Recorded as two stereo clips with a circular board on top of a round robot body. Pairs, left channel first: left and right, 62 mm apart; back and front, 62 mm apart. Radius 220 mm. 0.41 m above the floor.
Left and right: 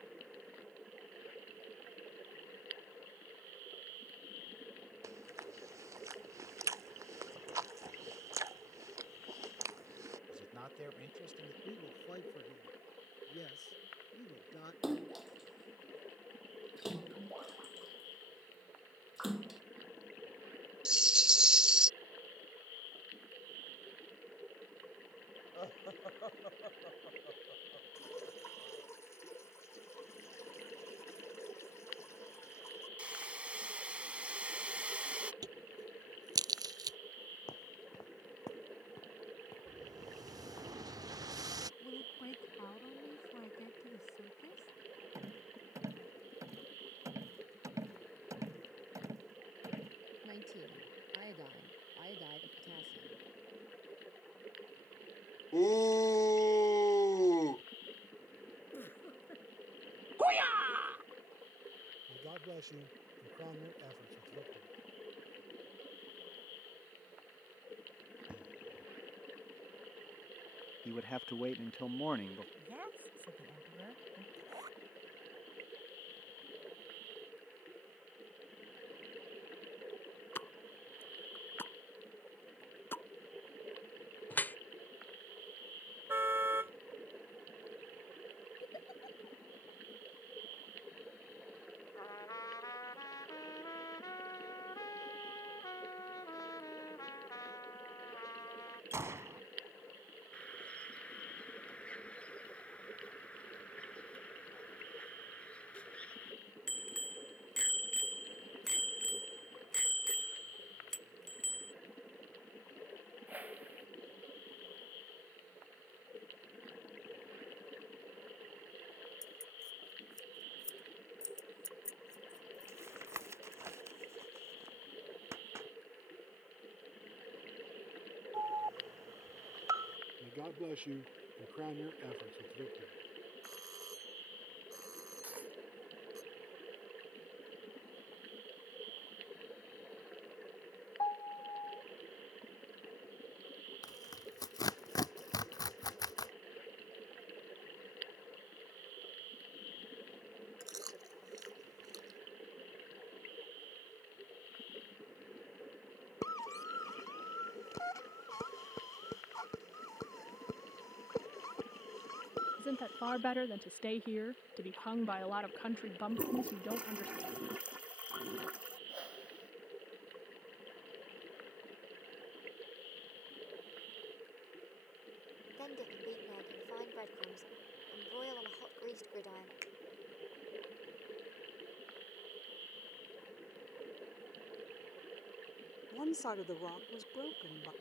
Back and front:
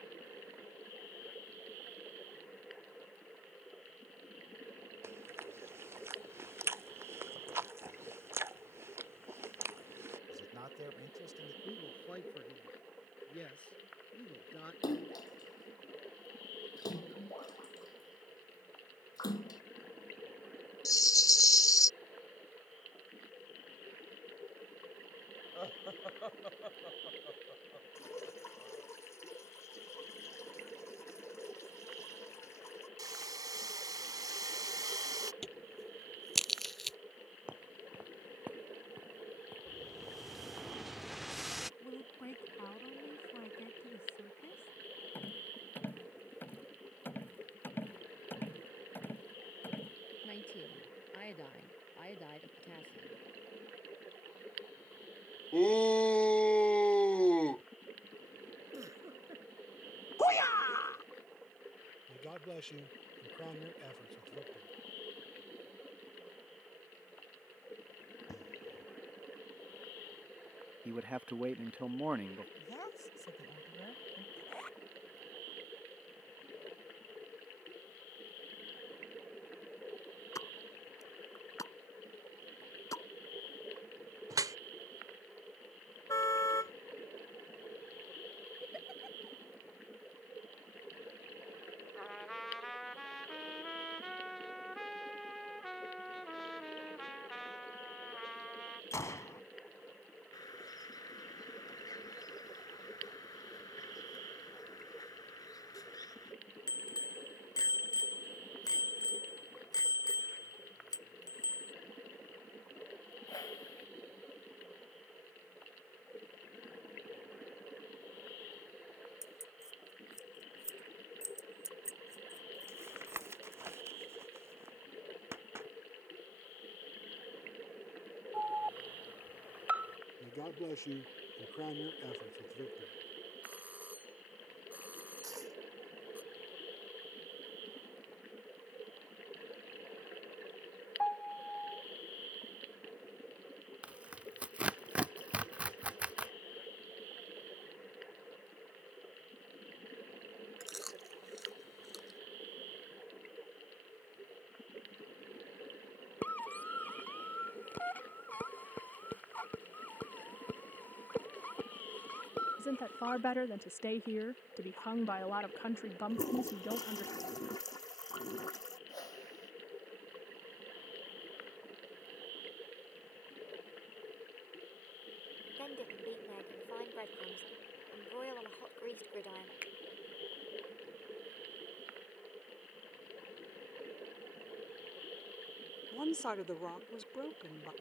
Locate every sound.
5.0 s chewing: 50° right
10.3 s a man speaking: 15° right
11.6 s a man speaking: 110° left
14.8 s a splash: 175° right
20.9 s a rattle: 165° right
25.5 s laughter: 105° left
27.9 s dripping: 135° left
33.0 s hammering: 20° right
35.4 s a crack: 95° right
37.5 s footsteps: 75° left; by 40.7 s 60° left
39.7 s an explosion: 85° right
41.8 s a woman speaking: 130° left
45.1 s a rattle: 125° right
50.2 s a woman speaking: 110° right
55.5 s a shout: 110° left
58.7 s a giggle: 35° left
60.2 s a shout: 150° right
62.1 s a man speaking: 100° right
68.3 s an explosion: 160° right
70.8 s a man speaking: 35° left
72.6 s a woman speaking: 155° right
74.4 s a zipper: 105° right
80.3 s a pop: 145° left
84.3 s dripping: 25° left
86.1 s a car horn: 145° right
88.6 s a giggle: 80° left
92.0 s a trumpet: 90° left
98.9 s a gunshot: 135° right
100.3 s a bird: 160° left
106.7 s a bicycle bell: 175° left
113.3 s a whoosh: 155° right
119.2 s keys jangling: 80° left
122.7 s tapping: 45° right
128.3 s an alarm: 65° right
130.2 s a man speaking: 155° right
133.4 s a doorbell: 65° right
135.2 s a dropped coin: 25° right
141.0 s a piano: 105° left
143.8 s tearing paper: 70° left
150.6 s chewing: 85° right
156.2 s a scream: 120° left
162.6 s a woman speaking: 150° left
166.1 s a toilet flushing: 160° right
168.9 s a whoosh: 160° right
175.6 s a woman speaking: 120° left
179.6 s a finger snap: 60° right
185.9 s a woman speaking: 105° left